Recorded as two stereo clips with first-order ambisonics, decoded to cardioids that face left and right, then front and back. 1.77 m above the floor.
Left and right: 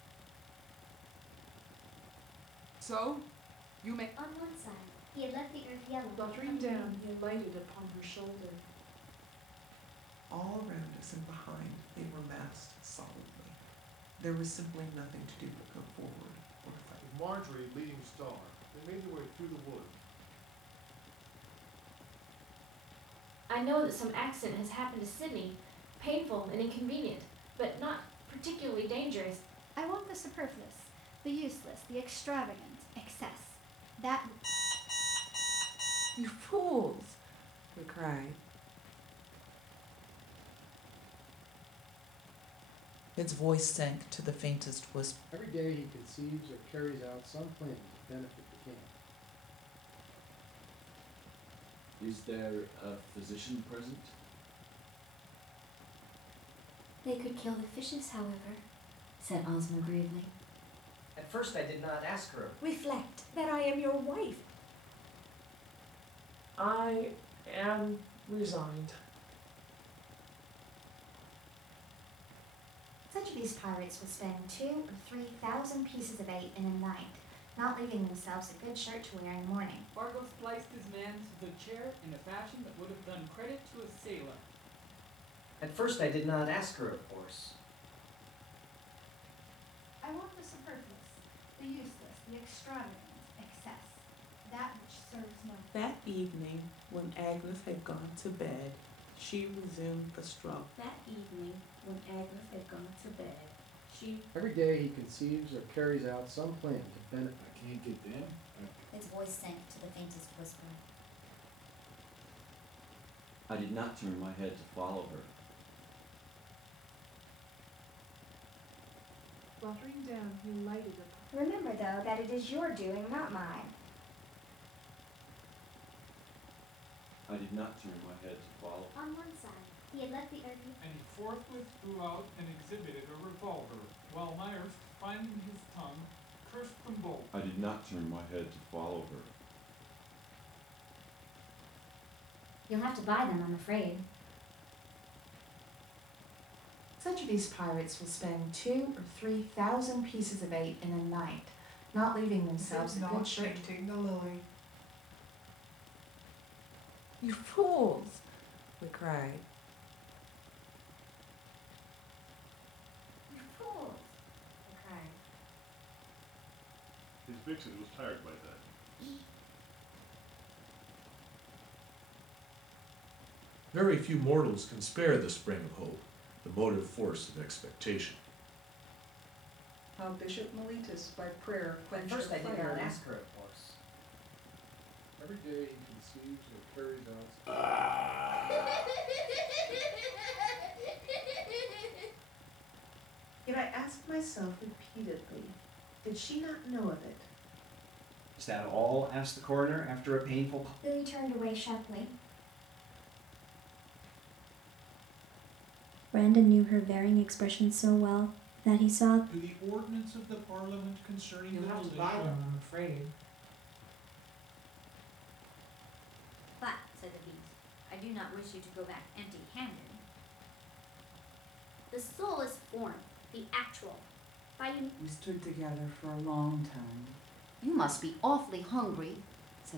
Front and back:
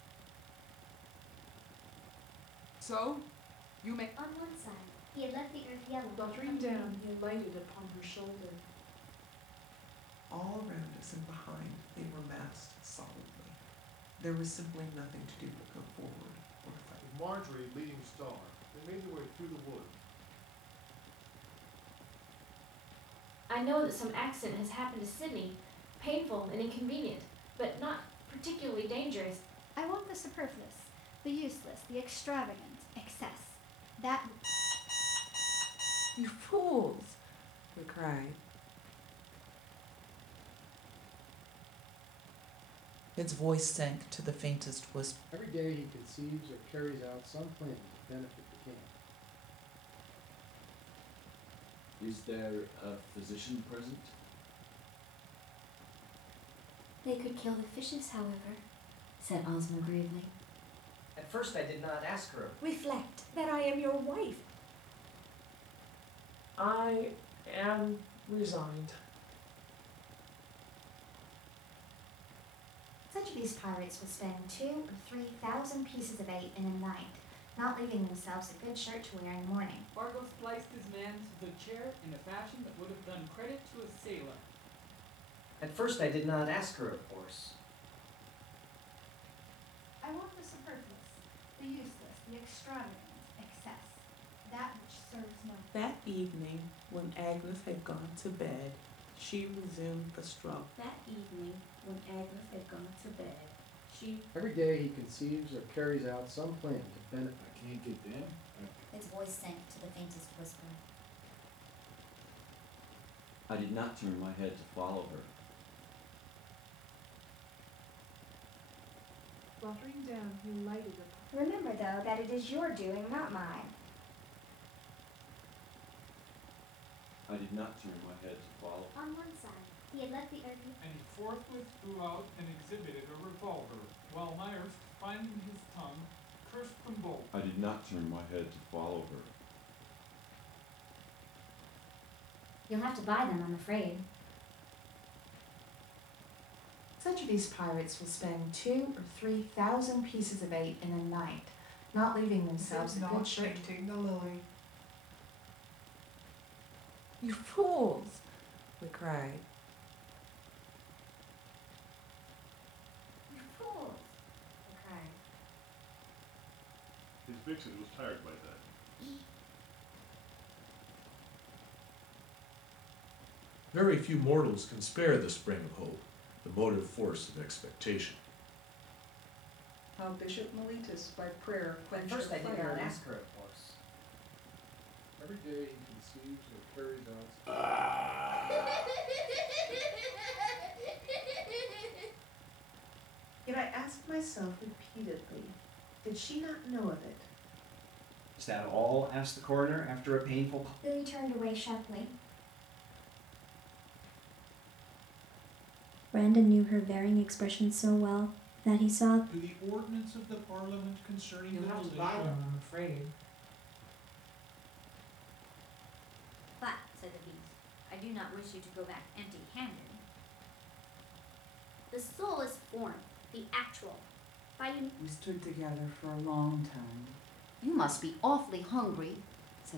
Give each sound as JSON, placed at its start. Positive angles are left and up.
{"t": 2.8, "sound": "a woman speaking", "azimuth_deg": -35, "distance_m": 0.6}
{"t": 4.2, "sound": "a woman speaking", "azimuth_deg": 55, "distance_m": 2.0}
{"t": 6.2, "sound": "a woman speaking", "azimuth_deg": -50, "distance_m": 1.5}
{"t": 10.3, "sound": "a woman speaking", "azimuth_deg": -75, "distance_m": 1.2}
{"t": 17.0, "sound": "a man speaking", "azimuth_deg": -110, "distance_m": 1.3}
{"t": 23.5, "sound": "a woman speaking", "azimuth_deg": -85, "distance_m": 2.5}
{"t": 29.8, "sound": "a woman speaking", "azimuth_deg": -35, "distance_m": 0.6}
{"t": 34.4, "sound": "an alarm clock", "azimuth_deg": 30, "distance_m": 2.5}
{"t": 36.2, "sound": "a woman speaking", "azimuth_deg": -20, "distance_m": 0.7}
{"t": 43.2, "sound": "a woman speaking", "azimuth_deg": 115, "distance_m": 0.5}
{"t": 45.3, "sound": "a man speaking", "azimuth_deg": 40, "distance_m": 0.8}
{"t": 52.0, "sound": "a man speaking", "azimuth_deg": -35, "distance_m": 1.1}
{"t": 57.0, "sound": "a woman speaking", "azimuth_deg": 20, "distance_m": 1.0}
{"t": 61.2, "sound": "a man speaking", "azimuth_deg": 50, "distance_m": 2.5}
{"t": 62.6, "sound": "a woman speaking", "azimuth_deg": 140, "distance_m": 0.6}
{"t": 66.6, "sound": "a woman speaking", "azimuth_deg": -20, "distance_m": 1.2}
{"t": 73.1, "sound": "a woman speaking", "azimuth_deg": -80, "distance_m": 2.0}
{"t": 80.0, "sound": "a man speaking", "azimuth_deg": -135, "distance_m": 1.8}
{"t": 85.6, "sound": "a man speaking", "azimuth_deg": 55, "distance_m": 1.6}
{"t": 90.0, "sound": "a woman speaking", "azimuth_deg": 50, "distance_m": 2.5}
{"t": 95.7, "sound": "a woman speaking", "azimuth_deg": 50, "distance_m": 0.8}
{"t": 100.8, "sound": "a woman speaking", "azimuth_deg": 60, "distance_m": 3.0}
{"t": 104.3, "sound": "a man speaking", "azimuth_deg": -70, "distance_m": 0.6}
{"t": 107.4, "sound": "a man speaking", "azimuth_deg": -95, "distance_m": 1.9}
{"t": 108.9, "sound": "a woman speaking", "azimuth_deg": 65, "distance_m": 1.3}
{"t": 113.5, "sound": "a man speaking", "azimuth_deg": -15, "distance_m": 0.7}
{"t": 119.6, "sound": "a woman speaking", "azimuth_deg": -95, "distance_m": 2.0}
{"t": 121.3, "sound": "a woman speaking", "azimuth_deg": 25, "distance_m": 2.0}
{"t": 127.3, "sound": "a man speaking", "azimuth_deg": 15, "distance_m": 1.2}
{"t": 128.9, "sound": "a woman speaking", "azimuth_deg": 40, "distance_m": 1.1}
{"t": 130.8, "sound": "a man speaking", "azimuth_deg": 25, "distance_m": 2.5}
{"t": 137.3, "sound": "a man speaking", "azimuth_deg": -10, "distance_m": 0.6}
{"t": 142.7, "sound": "a woman speaking", "azimuth_deg": 65, "distance_m": 2.5}
{"t": 147.0, "sound": "a woman speaking", "azimuth_deg": -5, "distance_m": 1.5}
{"t": 152.6, "sound": "a woman speaking", "azimuth_deg": 40, "distance_m": 2.5}
{"t": 157.2, "sound": "a woman speaking", "azimuth_deg": 100, "distance_m": 0.6}
{"t": 163.3, "sound": "a woman speaking", "azimuth_deg": 45, "distance_m": 3.0}
{"t": 167.3, "sound": "a man speaking", "azimuth_deg": -150, "distance_m": 1.1}
{"t": 169.0, "sound": "whispering", "azimuth_deg": -90, "distance_m": 0.5}
{"t": 173.7, "sound": "a man speaking", "azimuth_deg": -30, "distance_m": 1.0}
{"t": 180.0, "sound": "a woman speaking", "azimuth_deg": -10, "distance_m": 1.4}
{"t": 181.9, "sound": "a man speaking", "azimuth_deg": 65, "distance_m": 3.5}
{"t": 185.2, "sound": "a man speaking", "azimuth_deg": -120, "distance_m": 1.9}
{"t": 187.5, "sound": "laughter", "azimuth_deg": 80, "distance_m": 0.5}
{"t": 193.5, "sound": "a woman speaking", "azimuth_deg": 40, "distance_m": 3.0}
{"t": 198.4, "sound": "a man speaking", "azimuth_deg": -140, "distance_m": 1.1}
{"t": 200.8, "sound": "a woman speaking", "azimuth_deg": 55, "distance_m": 2.5}
{"t": 206.1, "sound": "a woman speaking", "azimuth_deg": -120, "distance_m": 0.7}
{"t": 209.3, "sound": "a man speaking", "azimuth_deg": -110, "distance_m": 2.0}
{"t": 211.5, "sound": "a woman speaking", "azimuth_deg": -80, "distance_m": 1.9}
{"t": 216.6, "sound": "a woman speaking", "azimuth_deg": 45, "distance_m": 0.9}
{"t": 221.9, "sound": "a woman speaking", "azimuth_deg": 50, "distance_m": 1.0}
{"t": 225.0, "sound": "a woman speaking", "azimuth_deg": 10, "distance_m": 1.4}
{"t": 227.6, "sound": "a woman speaking", "azimuth_deg": -15, "distance_m": 0.7}